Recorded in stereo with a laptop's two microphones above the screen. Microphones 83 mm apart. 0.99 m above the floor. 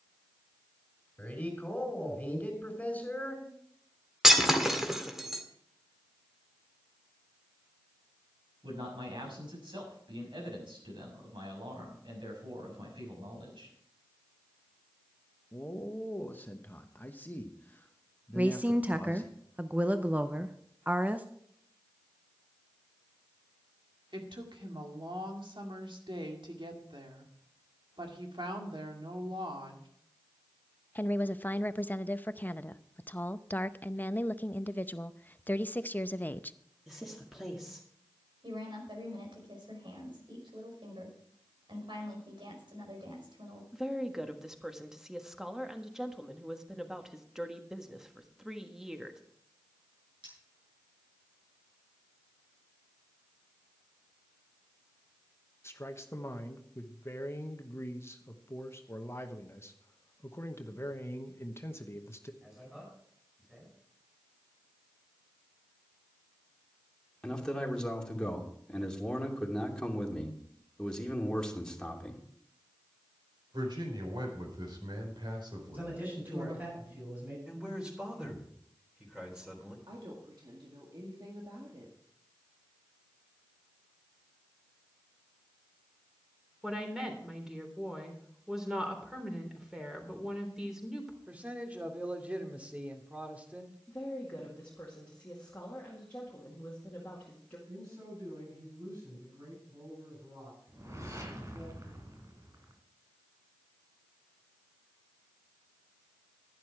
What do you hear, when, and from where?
1.2 s a man speaking: 20° left (ahead or behind), 4 m
4.2 s breaking glass: 5° right (ahead or behind), 1.8 m
8.6 s a man speaking: 80° right, 6 m
15.5 s a man speaking: 20° left (ahead or behind), 0.8 m
18.4 s a woman speaking: 20° right (ahead or behind), 0.6 m
24.1 s a woman speaking: 80° right, 2 m
30.9 s a woman speaking: 25° left (ahead or behind), 0.6 m
36.9 s a woman speaking: 5° right (ahead or behind), 2 m
38.4 s a woman speaking: 80° right, 5 m
43.7 s a woman speaking: 5° right (ahead or behind), 1.6 m
50.2 s cutlery clinking: 85° right, 7.5 m
55.6 s a man speaking: 30° left (ahead or behind), 1.0 m
62.4 s a man speaking: 5° right (ahead or behind), 6.5 m
67.2 s a man speaking: 10° left (ahead or behind), 2.5 m
73.5 s a man speaking: 65° right (ahead or behind), 4.5 m
75.7 s a man speaking: 25° right (ahead or behind), 7 m
77.5 s a man speaking: 10° right (ahead or behind), 3.5 m
79.9 s a woman speaking: 65° right (ahead or behind), 1.8 m
86.6 s a woman speaking: 5° right (ahead or behind), 3.5 m
91.3 s a man speaking: 15° right (ahead or behind), 2.5 m
93.9 s a woman speaking: 15° left (ahead or behind), 2.0 m
97.7 s a man speaking: 60° right (ahead or behind), 9.5 m
100.7 s a whoosh: 40° right (ahead or behind), 2 m